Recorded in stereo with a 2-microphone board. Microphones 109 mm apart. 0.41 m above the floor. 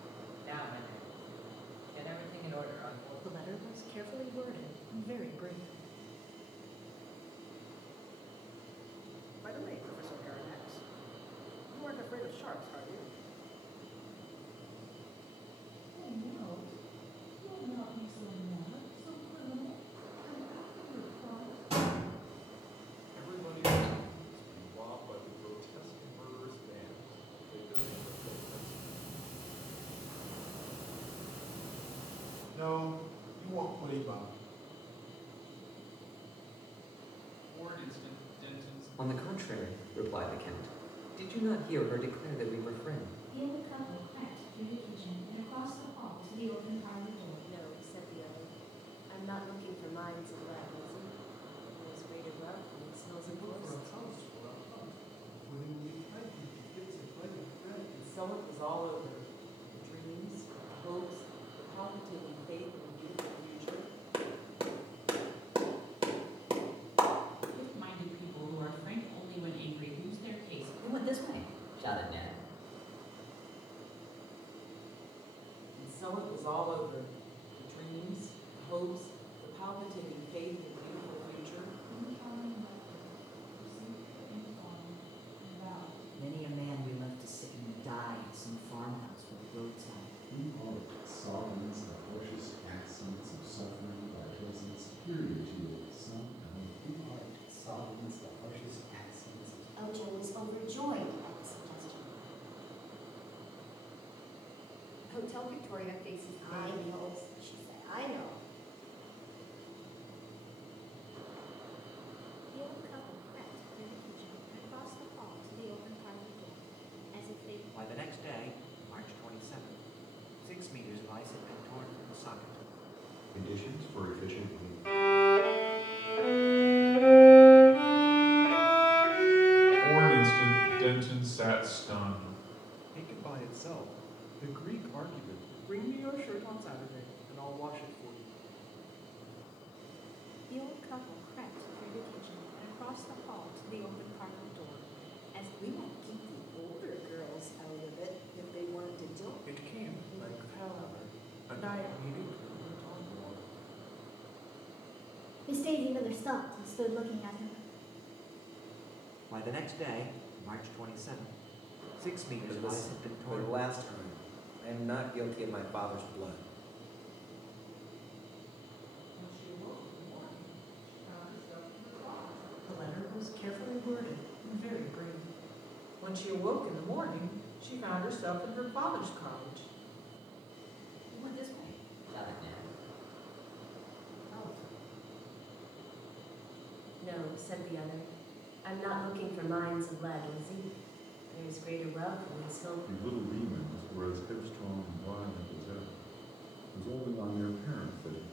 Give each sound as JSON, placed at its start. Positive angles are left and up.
{"t": 0.4, "sound": "a man speaking", "side_deg": -25, "distance_m": 1.8}
{"t": 3.2, "sound": "a woman speaking", "side_deg": -20, "distance_m": 0.9}
{"t": 9.4, "sound": "a man speaking", "side_deg": 5, "distance_m": 1.0}
{"t": 15.9, "sound": "a woman speaking", "side_deg": -30, "distance_m": 1.9}
{"t": 21.7, "sound": "a door slam", "side_deg": -65, "distance_m": 2.5}
{"t": 23.1, "sound": "a man speaking", "side_deg": -20, "distance_m": 1.4}
{"t": 27.7, "sound": "a hiss", "side_deg": 45, "distance_m": 1.5}
{"t": 32.5, "sound": "a man speaking", "side_deg": -55, "distance_m": 1.8}
{"t": 37.5, "sound": "a man speaking", "side_deg": -45, "distance_m": 2.5}
{"t": 39.0, "sound": "a man speaking", "side_deg": 20, "distance_m": 1.3}
{"t": 43.3, "sound": "a woman speaking", "side_deg": -40, "distance_m": 3.5}
{"t": 47.5, "sound": "a woman speaking", "side_deg": 35, "distance_m": 1.0}
{"t": 53.3, "sound": "a man speaking", "side_deg": -25, "distance_m": 3.0}
{"t": 57.9, "sound": "a woman speaking", "side_deg": -25, "distance_m": 2.5}
{"t": 63.2, "sound": "a clap", "side_deg": -50, "distance_m": 1.0}
{"t": 67.6, "sound": "a woman speaking", "side_deg": -40, "distance_m": 3.0}
{"t": 70.8, "sound": "a man speaking", "side_deg": -45, "distance_m": 2.0}
{"t": 75.8, "sound": "a woman speaking", "side_deg": -50, "distance_m": 2.5}
{"t": 81.9, "sound": "a woman speaking", "side_deg": -70, "distance_m": 2.5}
{"t": 86.2, "sound": "a man speaking", "side_deg": -30, "distance_m": 0.9}
{"t": 90.3, "sound": "a man speaking", "side_deg": -65, "distance_m": 3.5}
{"t": 96.8, "sound": "a man speaking", "side_deg": -15, "distance_m": 3.5}
{"t": 99.8, "sound": "a woman speaking", "side_deg": -50, "distance_m": 3.0}
{"t": 105.1, "sound": "a woman speaking", "side_deg": 15, "distance_m": 2.0}
{"t": 106.4, "sound": "a woman speaking", "side_deg": -55, "distance_m": 2.5}
{"t": 112.5, "sound": "a woman speaking", "side_deg": -20, "distance_m": 1.0}
{"t": 117.7, "sound": "a man speaking", "side_deg": 15, "distance_m": 1.0}
{"t": 123.3, "sound": "a man speaking", "side_deg": -45, "distance_m": 3.5}
{"t": 124.8, "sound": "a violin", "side_deg": 15, "distance_m": 0.9}
{"t": 129.8, "sound": "a man speaking", "side_deg": -40, "distance_m": 2.0}
{"t": 132.9, "sound": "a man speaking", "side_deg": 15, "distance_m": 0.9}
{"t": 135.7, "sound": "a woman speaking", "side_deg": 20, "distance_m": 0.8}
{"t": 140.5, "sound": "a woman speaking", "side_deg": 20, "distance_m": 0.8}
{"t": 145.6, "sound": "a woman speaking", "side_deg": 20, "distance_m": 0.8}
{"t": 149.5, "sound": "a woman speaking", "side_deg": -20, "distance_m": 1.0}
{"t": 155.5, "sound": "a woman speaking", "side_deg": -15, "distance_m": 0.8}
{"t": 159.3, "sound": "a man speaking", "side_deg": -25, "distance_m": 0.9}
{"t": 162.5, "sound": "a man speaking", "side_deg": -15, "distance_m": 1.1}
{"t": 169.2, "sound": "a woman speaking", "side_deg": -65, "distance_m": 2.5}
{"t": 172.7, "sound": "a woman speaking", "side_deg": 30, "distance_m": 2.5}
{"t": 176.0, "sound": "a woman speaking", "side_deg": -45, "distance_m": 1.4}
{"t": 181.1, "sound": "a man speaking", "side_deg": -50, "distance_m": 2.5}
{"t": 184.3, "sound": "a man speaking", "side_deg": 25, "distance_m": 3.5}
{"t": 187.0, "sound": "a woman speaking", "side_deg": -15, "distance_m": 2.5}
{"t": 192.9, "sound": "a man speaking", "side_deg": -20, "distance_m": 1.2}